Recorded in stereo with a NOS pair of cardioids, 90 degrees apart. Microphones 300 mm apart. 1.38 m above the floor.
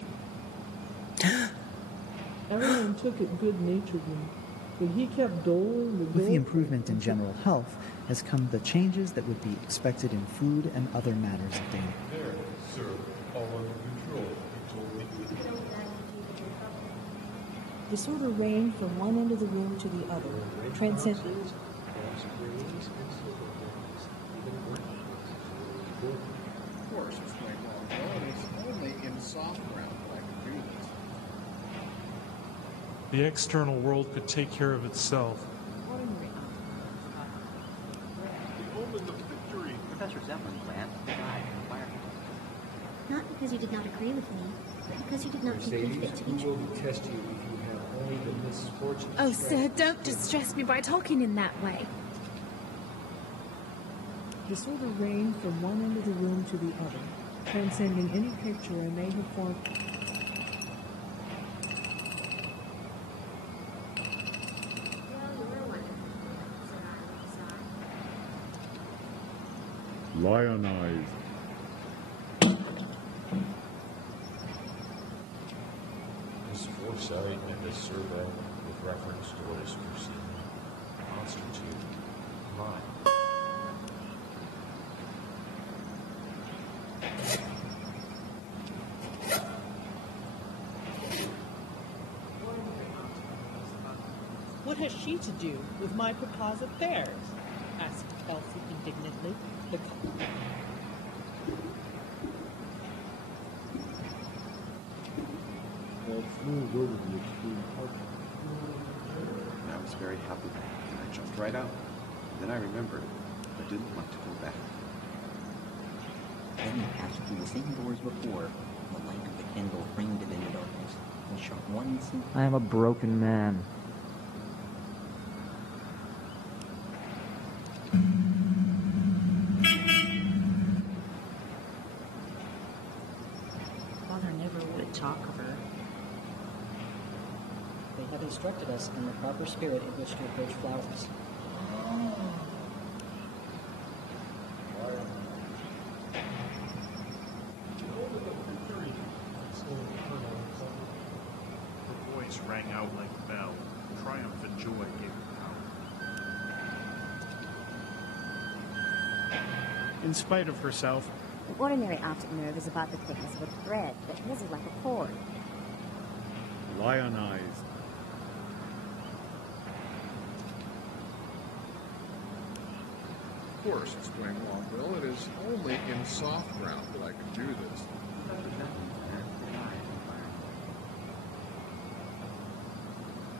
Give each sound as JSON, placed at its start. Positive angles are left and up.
{"t": 1.2, "sound": "a gasp", "azimuth_deg": 40, "distance_m": 0.7}
{"t": 2.5, "sound": "a woman speaking", "azimuth_deg": -20, "distance_m": 1.3}
{"t": 6.1, "sound": "a man speaking", "azimuth_deg": 30, "distance_m": 0.8}
{"t": 12.1, "sound": "a man speaking", "azimuth_deg": 5, "distance_m": 7.0}
{"t": 15.1, "sound": "a woman speaking", "azimuth_deg": 40, "distance_m": 7.0}
{"t": 17.9, "sound": "a woman speaking", "azimuth_deg": -20, "distance_m": 2.0}
{"t": 20.2, "sound": "a man speaking", "azimuth_deg": -35, "distance_m": 5.5}
{"t": 26.7, "sound": "a man speaking", "azimuth_deg": 30, "distance_m": 2.5}
{"t": 33.1, "sound": "a man speaking", "azimuth_deg": 65, "distance_m": 0.9}
{"t": 35.7, "sound": "a woman speaking", "azimuth_deg": 65, "distance_m": 1.7}
{"t": 38.6, "sound": "a man speaking", "azimuth_deg": -5, "distance_m": 4.0}
{"t": 39.9, "sound": "a man speaking", "azimuth_deg": 5, "distance_m": 2.5}
{"t": 43.1, "sound": "a woman speaking", "azimuth_deg": -40, "distance_m": 2.0}
{"t": 45.5, "sound": "a man speaking", "azimuth_deg": -30, "distance_m": 5.0}
{"t": 49.2, "sound": "a woman speaking", "azimuth_deg": 35, "distance_m": 0.7}
{"t": 54.5, "sound": "a woman speaking", "azimuth_deg": 25, "distance_m": 0.9}
{"t": 59.6, "sound": "a clink", "azimuth_deg": 45, "distance_m": 3.0}
{"t": 65.1, "sound": "a woman speaking", "azimuth_deg": 45, "distance_m": 4.5}
{"t": 70.1, "sound": "a man speaking", "azimuth_deg": -50, "distance_m": 0.6}
{"t": 72.4, "sound": "a sliding door", "azimuth_deg": 15, "distance_m": 1.0}
{"t": 76.5, "sound": "a man speaking", "azimuth_deg": -20, "distance_m": 5.5}
{"t": 83.1, "sound": "a guitar", "azimuth_deg": -50, "distance_m": 1.2}
{"t": 87.2, "sound": "a zipper", "azimuth_deg": 30, "distance_m": 2.5}
{"t": 92.3, "sound": "a woman speaking", "azimuth_deg": 65, "distance_m": 5.5}
{"t": 94.7, "sound": "a woman speaking", "azimuth_deg": 20, "distance_m": 0.8}
{"t": 100.0, "sound": "a whoosh", "azimuth_deg": 65, "distance_m": 6.0}
{"t": 106.0, "sound": "a man speaking", "azimuth_deg": 15, "distance_m": 1.7}
{"t": 108.2, "sound": "a woman speaking", "azimuth_deg": 65, "distance_m": 7.5}
{"t": 109.6, "sound": "a man speaking", "azimuth_deg": 0, "distance_m": 3.5}
{"t": 116.6, "sound": "a man speaking", "azimuth_deg": 0, "distance_m": 2.5}
{"t": 122.3, "sound": "a man speaking", "azimuth_deg": 0, "distance_m": 0.5}
{"t": 127.9, "sound": "a car horn", "azimuth_deg": 55, "distance_m": 4.0}
{"t": 134.1, "sound": "a woman speaking", "azimuth_deg": -55, "distance_m": 2.0}
{"t": 138.0, "sound": "a man speaking", "azimuth_deg": -25, "distance_m": 2.5}
{"t": 141.3, "sound": "a blender", "azimuth_deg": -15, "distance_m": 5.0}
{"t": 144.6, "sound": "a man speaking", "azimuth_deg": -15, "distance_m": 6.0}
{"t": 147.8, "sound": "a man speaking", "azimuth_deg": -20, "distance_m": 7.0}
{"t": 151.9, "sound": "a man speaking", "azimuth_deg": 70, "distance_m": 1.7}
{"t": 156.0, "sound": "a flute", "azimuth_deg": -55, "distance_m": 3.0}
{"t": 160.0, "sound": "a man speaking", "azimuth_deg": 50, "distance_m": 0.7}
{"t": 161.5, "sound": "a woman speaking", "azimuth_deg": 10, "distance_m": 0.7}
{"t": 166.7, "sound": "a man speaking", "azimuth_deg": -55, "distance_m": 0.5}
{"t": 173.5, "sound": "a man speaking", "azimuth_deg": 40, "distance_m": 1.2}
{"t": 178.2, "sound": "a man speaking", "azimuth_deg": 50, "distance_m": 3.5}